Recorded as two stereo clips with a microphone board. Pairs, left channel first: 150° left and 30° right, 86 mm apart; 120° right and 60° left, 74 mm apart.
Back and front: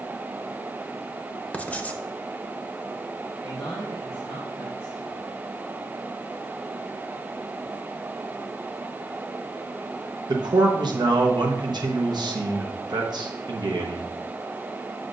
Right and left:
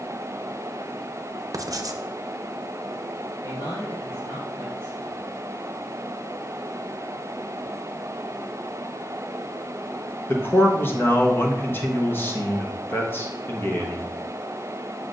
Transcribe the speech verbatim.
The court was now one continual scene of fetes and gaiety.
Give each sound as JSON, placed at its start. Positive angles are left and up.
{"t": 1.5, "sound": "writing", "azimuth_deg": 80, "distance_m": 0.6}
{"t": 3.4, "sound": "a man speaking", "azimuth_deg": -125, "distance_m": 3.0}
{"t": 10.3, "sound": "a man speaking", "azimuth_deg": -60, "distance_m": 1.2}